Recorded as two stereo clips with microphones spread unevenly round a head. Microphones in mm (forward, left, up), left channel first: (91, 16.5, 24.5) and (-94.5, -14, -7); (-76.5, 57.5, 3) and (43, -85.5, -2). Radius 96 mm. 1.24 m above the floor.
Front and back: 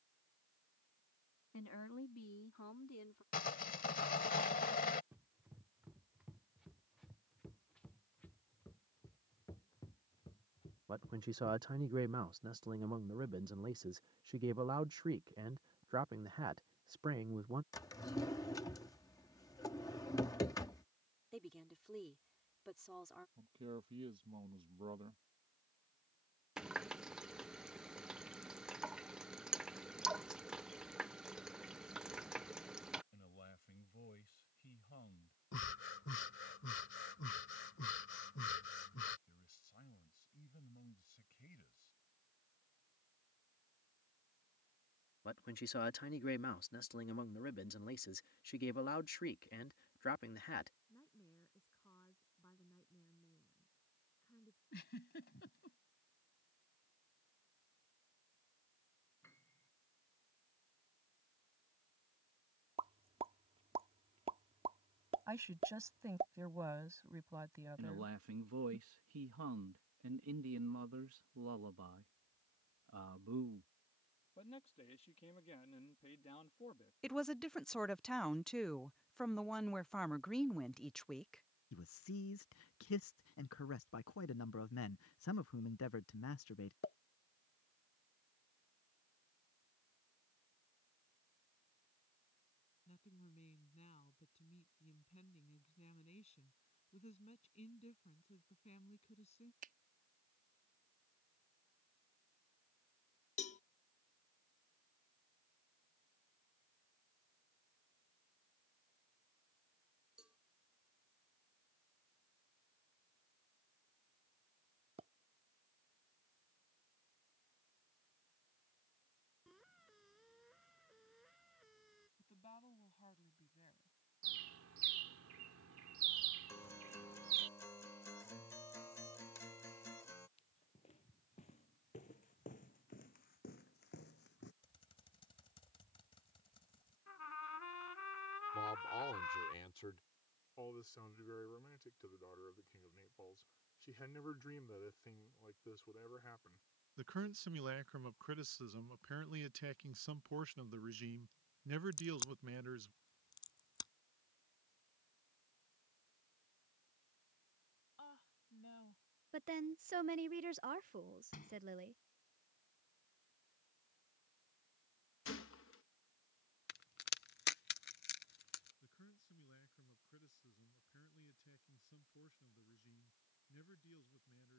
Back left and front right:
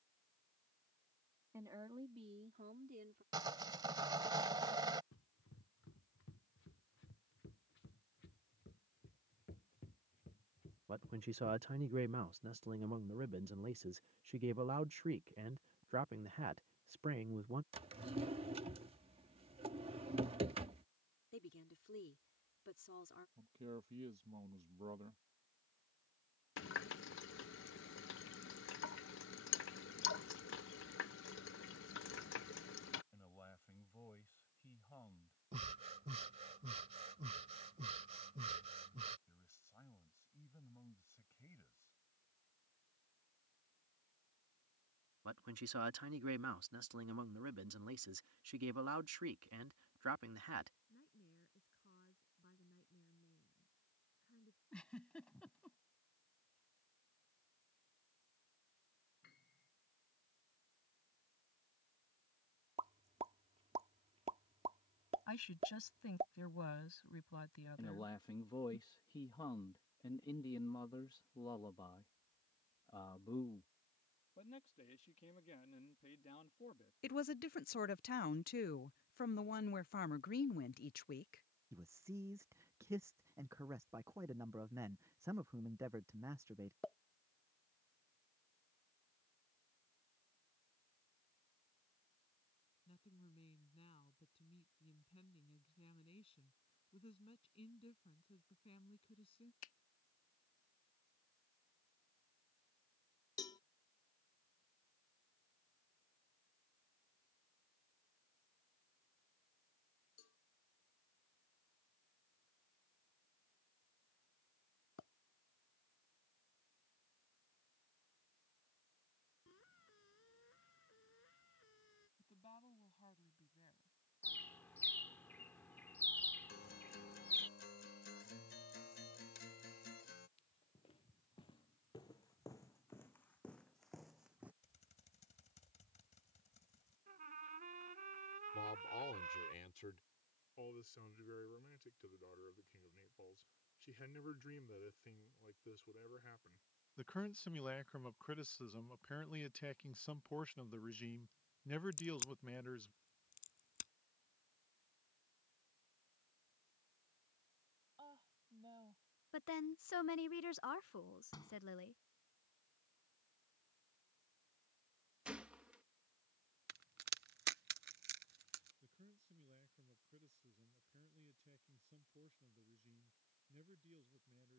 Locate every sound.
1.5 s a woman speaking: 30° left; by 3.2 s 5° right
3.3 s sawing: 15° left
5.1 s running footsteps: 110° left; by 11.9 s 65° left
10.9 s a man speaking: 105° right
17.7 s a drawer: 20° right
21.3 s a woman speaking: 100° left
23.4 s a man speaking: 110° right
26.6 s a running tap: 100° left
33.1 s a man speaking: 50° left
35.5 s breathing: 10° left
39.3 s a man speaking: 55° left
45.2 s a man speaking: 35° right
50.9 s a woman speaking: 85° left
54.7 s a giggle: 45° left
59.2 s a piano: 85° left
62.8 s a pop: 110° right
65.3 s a woman speaking: 110° left
67.8 s a man speaking: 160° right
74.4 s a man speaking: 70° left
77.0 s a woman speaking: 105° left
81.7 s a man speaking: 25° left
86.8 s a pop: 45° left
92.9 s a woman speaking: 65° left
99.6 s a finger snap: 140° left
103.4 s a cowbell: 60° left
110.2 s a cowbell: 105° left
115.0 s a pop: 130° left
119.5 s a squeak: 100° left
122.2 s a woman speaking: 65° left
124.2 s a bird: 150° right
126.5 s a guitar: 85° left
130.4 s footsteps: 70° left; by 134.5 s 35° left
134.6 s typing on a keyboard: 70° left
137.1 s a trumpet: 5° left
138.5 s a man speaking: 75° left
140.6 s a man speaking: 80° left
147.0 s a man speaking: 145° right
151.9 s a crack: 80° left
158.0 s a woman speaking: 20° left
159.3 s a woman speaking: 140° left
161.3 s a door slam: 60° left
165.2 s a gunshot: 35° left
166.7 s a crack: 25° right
168.8 s a man speaking: 10° left